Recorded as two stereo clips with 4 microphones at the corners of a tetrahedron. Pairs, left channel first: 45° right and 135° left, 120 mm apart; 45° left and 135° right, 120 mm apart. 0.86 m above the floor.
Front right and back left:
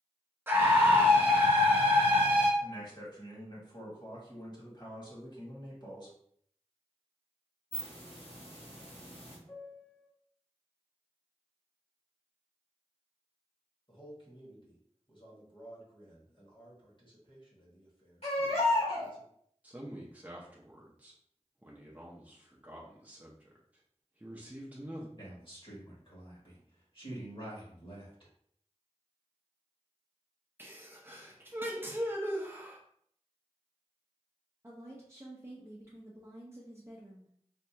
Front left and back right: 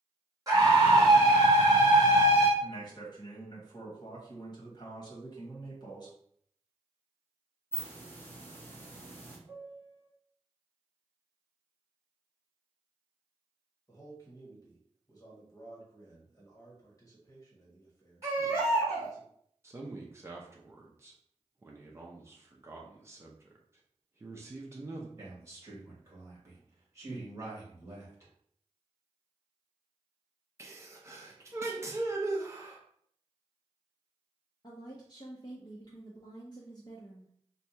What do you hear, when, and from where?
0.5 s a scream: 170° right, 1.0 m
2.6 s a man speaking: straight ahead, 1.4 m
7.7 s a hiss: 25° right, 1.0 m
9.5 s a piano: 80° right, 1.1 m
13.9 s a man speaking: 10° right, 1.4 m
18.2 s a baby crying: 70° right, 2 m
19.6 s a man speaking: 165° right, 0.5 m
25.2 s a man speaking: 75° right, 1.8 m
30.6 s a sneeze: 175° right, 0.5 m
34.6 s a woman speaking: 80° left, 0.6 m